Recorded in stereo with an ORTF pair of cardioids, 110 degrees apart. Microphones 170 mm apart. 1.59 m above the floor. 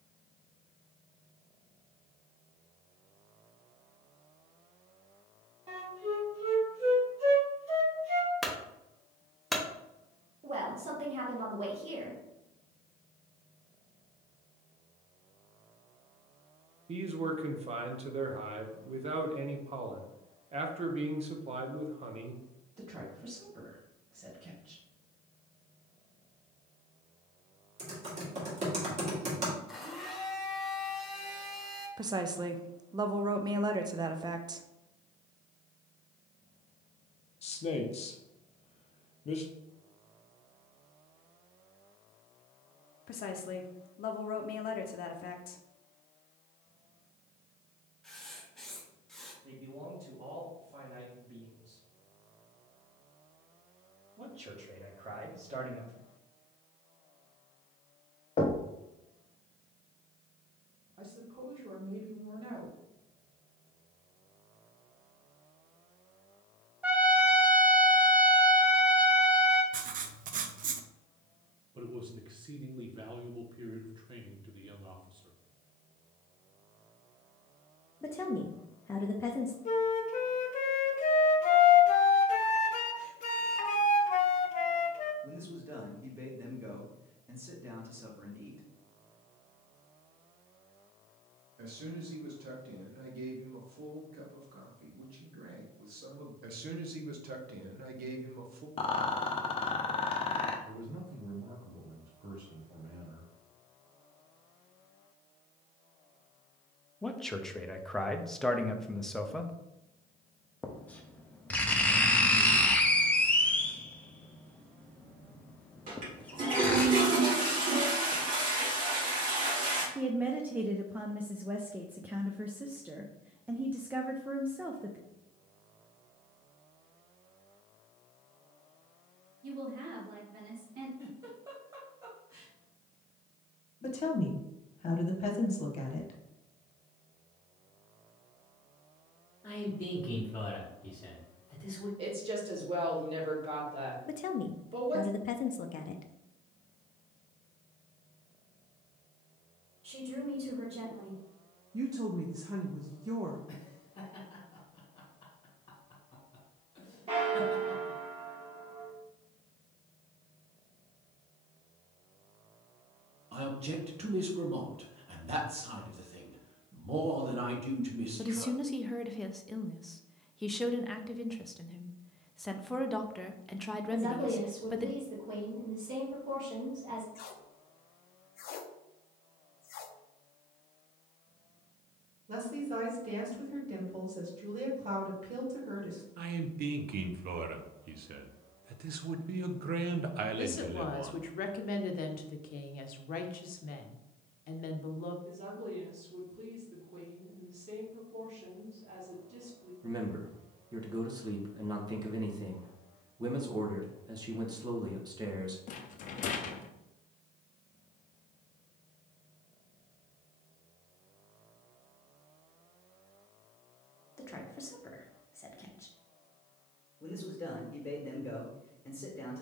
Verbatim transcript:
Well, something happened on the way here. Bees were confined to their hive without any pollen. After being supplied with honey, "To try it for supper," said Ketch. Precisely. Lovell wrote me a letter to that effect. Snakes. Miss... Precisely. Lovell wrote me a letter to that effect. They belong to all finite beings. "What church rate?" I cried, starting up. "I suppose you are maybe worn out." But it was an exceedingly valuable period of training to the young officer. "But tell me, how do the peasants..." When this was done, he bade them go and sit down to supper and eat. As soon as he was tucked in, I gave him a full cup of coffee, which he drank with some of... As soon as he was tucked in, I gave him a full... There was nothing remarkable in his person or manner. "What church rate?" I cried, starting up from the sofa. He had meditated upon Missus Westgate's account of her sister, and he discovered for himself that... "You will have, like Venice, and..." "But tell me, how do the peasants look at it?" "I'm thinking, Flora," he said, "that this would..." "It's just as well you never got that." "But tell me, but what... how do the peasants look at it?" She drew me to her gently. "You told me this honey was yours." "I object to Miss Grammont and that side of the thing more than I do to Miss..." But as soon as he heard of his illness, he showed an active interest in him, sent for a doctor, and tried remedies. His ugliness would but the... please the Queen in the same proportions as... Leslie's eyes danced with her dimples as Julia Cloud appealed to her to... "I am thinking, Flora," he said, "that this would be a grand island." This it was which recommended them to the king as righteous men, and men beloved. "His ugliness would please the Queen in the same proportions as it displeased..." "Remember, you're to go to sleep and not think of anything," Wemyss ordered as she went slowly upstairs. "To try it for supper," said Ketch. When this was done, he bade them go and sit down to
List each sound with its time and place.
5.7 s a flute: 40° right, 1.8 m
8.4 s a clunk: straight ahead, 1.0 m
10.4 s a woman speaking: 40° right, 1.7 m
16.9 s a man speaking: 35° right, 1.0 m
22.8 s a woman speaking: 45° right, 2.5 m
27.8 s typing on a keyboard: 40° right, 2 m
29.7 s a blender: straight ahead, 1.7 m
32.0 s a woman speaking: 25° right, 0.6 m
37.4 s a man speaking: 40° left, 0.7 m
43.1 s a woman speaking: 60° left, 0.7 m
48.0 s writing: 5° left, 1.2 m
49.4 s a man speaking: 35° right, 1.7 m
54.2 s a man speaking: 40° right, 1.8 m
58.4 s knocking: 40° left, 1.2 m
61.0 s a woman speaking: 30° right, 1.9 m
66.8 s a trumpet: 10° right, 0.7 m
69.7 s writing: 50° right, 0.5 m
71.8 s a man speaking: 30° right, 1.2 m
78.0 s a woman speaking: 15° left, 0.7 m
79.7 s a flute: 50° left, 0.8 m
85.2 s a man speaking: 15° right, 1.5 m
91.6 s a man speaking: 70° right, 2 m
96.4 s a man speaking: 65° right, 1.1 m
98.8 s a rattle: 35° left, 0.8 m
100.7 s a man speaking: 65° right, 1.6 m
107.0 s a man speaking: 5° left, 0.7 m
110.6 s writing: 10° left, 0.7 m
115.9 s a toilet flushing: 55° right, 2 m
120.0 s a woman speaking: 10° right, 0.5 m
129.4 s a woman speaking: 60° right, 2 m
131.0 s a giggle: 20° right, 1.9 m
133.8 s a woman speaking: 45° left, 1.3 m
139.4 s a man speaking: 20° left, 1.6 m
142.0 s a woman speaking: 35° right, 2.0 m
144.1 s a woman speaking: 50° left, 0.5 m
149.8 s a woman speaking: 35° right, 2 m
151.7 s a woman speaking: 20° right, 0.7 m
153.5 s laughter: 30° left, 1.9 m
157.1 s a bell: 35° right, 1.3 m
163.3 s a man speaking: 40° right, 1.3 m
168.2 s a woman speaking: straight ahead, 0.7 m
173.9 s a woman speaking: 50° right, 1.9 m
177.2 s tape being pulled: 65° left, 0.6 m
182.3 s a woman speaking: 45° right, 2.5 m
186.2 s a man speaking: 65° right, 0.7 m
190.4 s a woman speaking: 55° left, 0.8 m
195.2 s a woman speaking: 40° right, 1.9 m
199.8 s a man speaking: 25° right, 1.2 m
205.7 s a rattle: 55° left, 0.6 m
214.2 s a woman speaking: 15° left, 1.2 m
217.0 s a man speaking: 20° left, 1.7 m